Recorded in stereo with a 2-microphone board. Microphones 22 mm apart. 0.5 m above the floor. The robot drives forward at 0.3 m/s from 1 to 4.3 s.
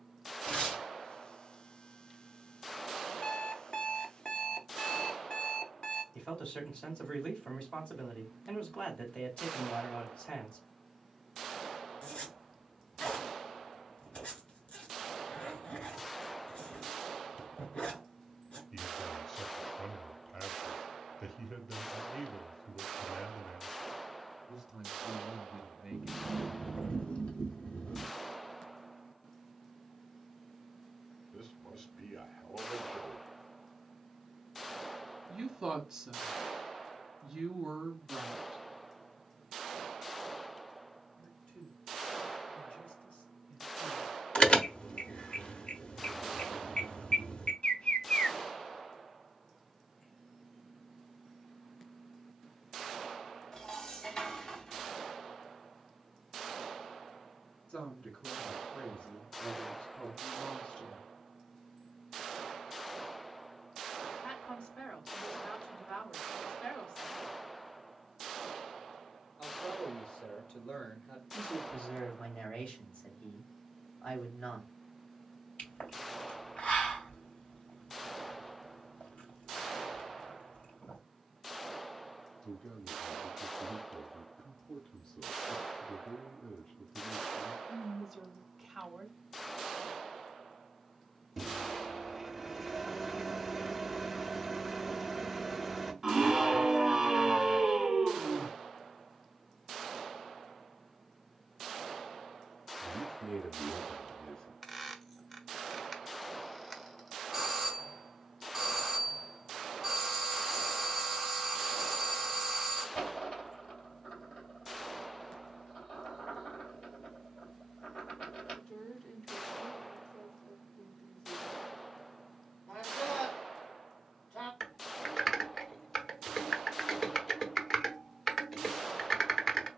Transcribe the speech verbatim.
He felt a certain sense of relief from responsibility, and was glad that they had taken the ladder out of his hands. He had been in such a trembling passion that he had been unable to command the man. This time we won't be making it. This must be a hell of a joke. You thought so. You were right. Part two. Injustice is Some declared him crazy, others called him a monster. Cat caught a sparrow and was about to devour it. The sparrow said, "I'll follow you, sir, to learn how to preserve my narration," said he. "I would not." So Gallagher wishes to his brother comport himself up to the very edge of the waistline. You miserable coward. Which made of the income gives him. George into a full access of enthusiasm. Time's up! Top!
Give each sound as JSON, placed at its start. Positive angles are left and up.
{"t": 0.4, "sound": "tearing paper", "side_deg": 60, "distance_m": 2.0}
{"t": 3.2, "sound": "an alarm clock", "side_deg": 50, "distance_m": 0.7}
{"t": 6.1, "sound": "a man speaking", "side_deg": 45, "distance_m": 2.0}
{"t": 12.0, "sound": "a zipper", "side_deg": 65, "distance_m": 2.0}
{"t": 18.7, "sound": "a man speaking", "side_deg": 20, "distance_m": 0.9}
{"t": 24.5, "sound": "a man speaking", "side_deg": 0, "distance_m": 0.7}
{"t": 25.9, "sound": "a sliding door", "side_deg": 65, "distance_m": 1.0}
{"t": 31.3, "sound": "a man speaking", "side_deg": 20, "distance_m": 1.1}
{"t": 35.3, "sound": "a woman speaking", "side_deg": -15, "distance_m": 0.9}
{"t": 41.2, "sound": "a man speaking", "side_deg": 65, "distance_m": 3.0}
{"t": 44.4, "sound": "an alarm", "side_deg": 55, "distance_m": 0.8}
{"t": 47.6, "sound": "a bird", "side_deg": 55, "distance_m": 0.5}
{"t": 53.5, "sound": "dishes clattering", "side_deg": 25, "distance_m": 0.7}
{"t": 57.7, "sound": "a woman speaking", "side_deg": 65, "distance_m": 2.5}
{"t": 64.1, "sound": "a woman speaking", "side_deg": 55, "distance_m": 1.7}
{"t": 69.4, "sound": "a man speaking", "side_deg": 50, "distance_m": 1.5}
{"t": 71.3, "sound": "a man speaking", "side_deg": 60, "distance_m": 2.5}
{"t": 75.6, "sound": "a pop", "side_deg": 65, "distance_m": 3.0}
{"t": 82.4, "sound": "a man speaking", "side_deg": 35, "distance_m": 1.0}
{"t": 87.7, "sound": "a woman speaking", "side_deg": -5, "distance_m": 1.2}
{"t": 91.4, "sound": "a microwave", "side_deg": -5, "distance_m": 0.6}
{"t": 96.0, "sound": "a scream", "side_deg": -15, "distance_m": 0.7}
{"t": 102.8, "sound": "a man speaking", "side_deg": 25, "distance_m": 0.9}
{"t": 104.6, "sound": "a squeak", "side_deg": 5, "distance_m": 0.8}
{"t": 107.3, "sound": "a doorbell", "side_deg": -5, "distance_m": 1.9}
{"t": 113.0, "sound": "a dropped coin", "side_deg": 65, "distance_m": 3.0}
{"t": 118.7, "sound": "a woman speaking", "side_deg": 45, "distance_m": 1.4}
{"t": 122.7, "sound": "a man speaking", "side_deg": 40, "distance_m": 2.5}
{"t": 124.6, "sound": "typing on a keyboard", "side_deg": 15, "distance_m": 0.7}